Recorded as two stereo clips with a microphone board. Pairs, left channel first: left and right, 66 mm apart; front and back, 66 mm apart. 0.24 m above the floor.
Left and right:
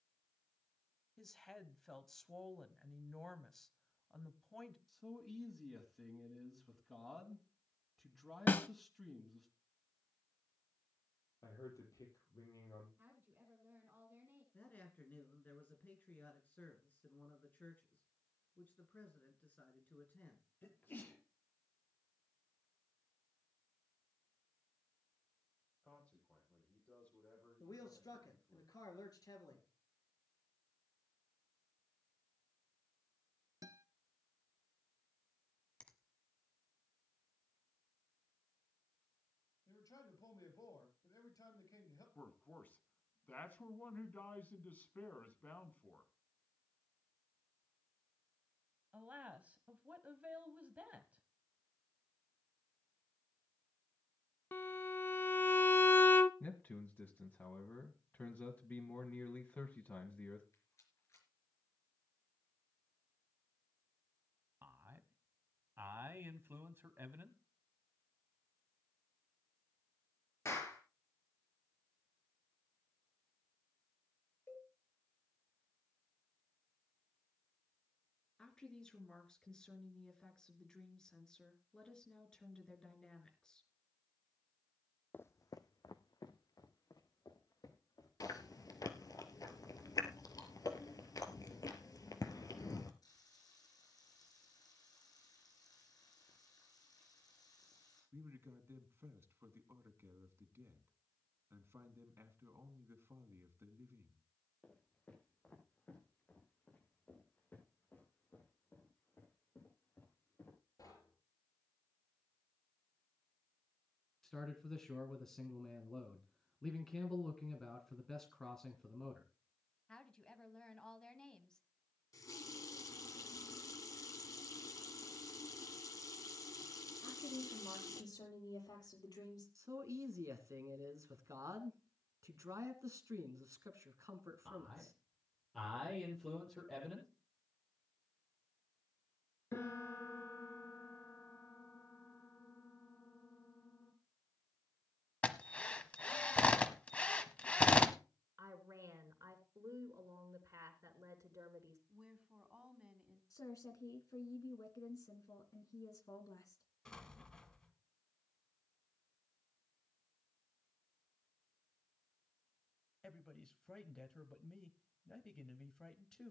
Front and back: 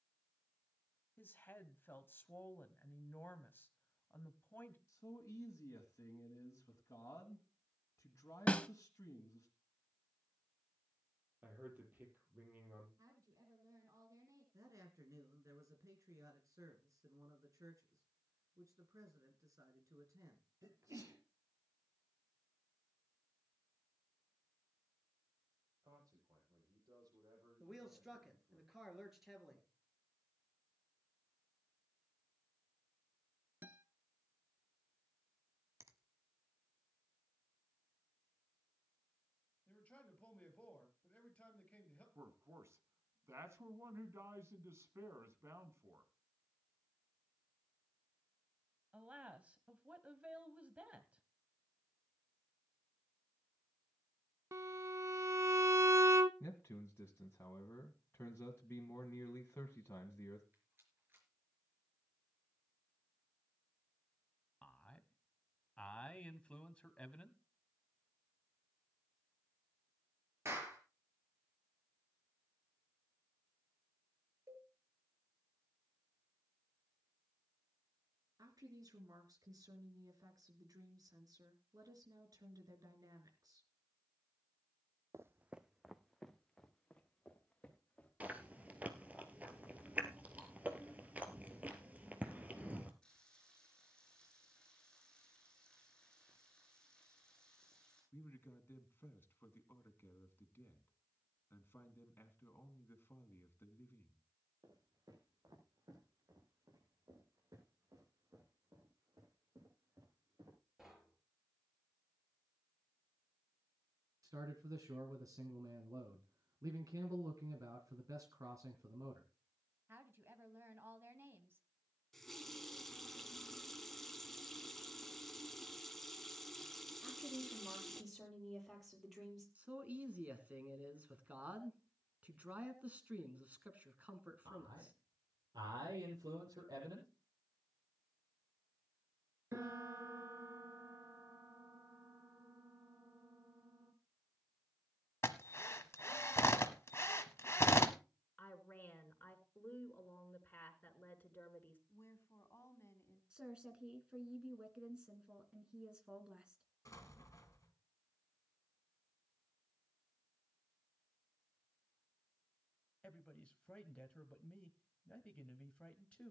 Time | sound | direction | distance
1.2 | a woman speaking | 5° left | 1.2 m
4.9 | a man speaking | straight ahead | 1.9 m
8.5 | a snare drum | 55° left | 0.7 m
11.4 | a man speaking | 120° left | 6 m
13.0 | a woman speaking | 150° right | 7 m
14.5 | a man speaking | 150° left | 2.5 m
20.6 | a sneeze | 150° left | 5.5 m
25.8 | a man speaking | 160° left | 8 m
27.6 | a man speaking | 95° left | 4 m
33.6 | a guitar | 120° right | 1.0 m
35.8 | a finger snap | 155° left | 1.3 m
39.7 | a man speaking | 75° left | 5 m
42.1 | a man speaking | 145° left | 2.5 m
48.9 | a woman speaking | 130° right | 1.2 m
54.5 | a violin | 145° left | 0.5 m
56.4 | a man speaking | 45° left | 1.7 m
60.5 | a rattle | 125° left | 4.5 m
64.6 | a man speaking | 65° right | 1.3 m
70.5 | a clap | 135° left | 5 m
74.5 | a cowbell | 145° left | 5.5 m
78.4 | a woman speaking | 170° left | 3.5 m
85.1 | footsteps | 145° left | 0.5 m
88.2 | chewing | 115° left | 1.5 m
93.0 | frying | 80° left | 7.5 m
98.1 | a man speaking | 50° right | 2.5 m
104.6 | footsteps | 160° left | 5.5 m
110.8 | knocking | 100° left | 4.5 m
114.2 | a man speaking | 175° left | 1.9 m
119.9 | a woman speaking | 160° left | 1.8 m
122.1 | a running tap | 85° left | 1.2 m
127.0 | a woman speaking | 90° left | 6.5 m
129.6 | a man speaking | 115° right | 2.5 m
134.4 | a man speaking | 175° left | 7 m
139.5 | a piano | 135° left | 2.5 m
145.2 | a drill | 25° left | 1.0 m
148.4 | a woman speaking | 60° right | 3.5 m
151.9 | a woman speaking | 25° right | 2.5 m
153.3 | a woman speaking | 105° left | 2.5 m
156.8 | an explosion | 15° left | 2 m
163.0 | a man speaking | 30° left | 1.1 m